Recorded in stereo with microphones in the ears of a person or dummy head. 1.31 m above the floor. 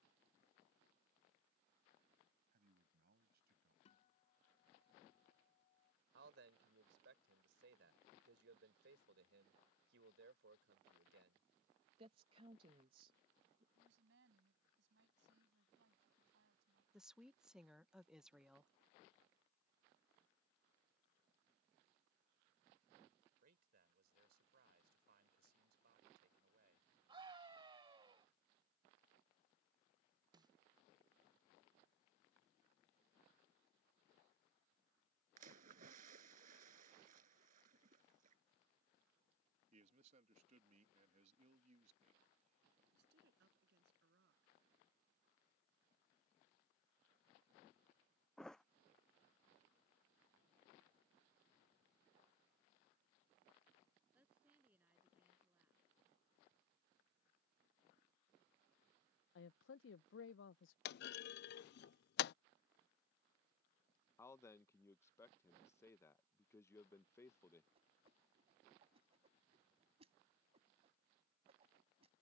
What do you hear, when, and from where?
2.5 s a man speaking: 55° right (ahead or behind); by 3.8 s 60° right (ahead or behind)
3.9 s a guitar: 40° left (ahead or behind)
6.1 s a man speaking: 70° right (ahead or behind)
12.0 s a woman speaking: 35° right (ahead or behind)
13.8 s a woman speaking: 75° right (ahead or behind)
16.9 s a woman speaking: 5° right (ahead or behind)
23.4 s a man speaking: 55° right (ahead or behind)
27.1 s a scream: 30° right (ahead or behind)
30.3 s a snare drum: 25° right (ahead or behind)
35.4 s a splash: 50° right (ahead or behind)
39.7 s a man speaking: 40° right (ahead or behind)
42.9 s a woman speaking: 65° right (ahead or behind)
48.4 s a thud: centre (ahead or behind)
54.1 s a woman speaking: 10° right (ahead or behind)
59.4 s a man speaking: 65° left (ahead or behind)
60.9 s a clunk: 55° left (ahead or behind)
64.2 s a man speaking: 20° left (ahead or behind)
67.8 s a whoosh: 35° right (ahead or behind)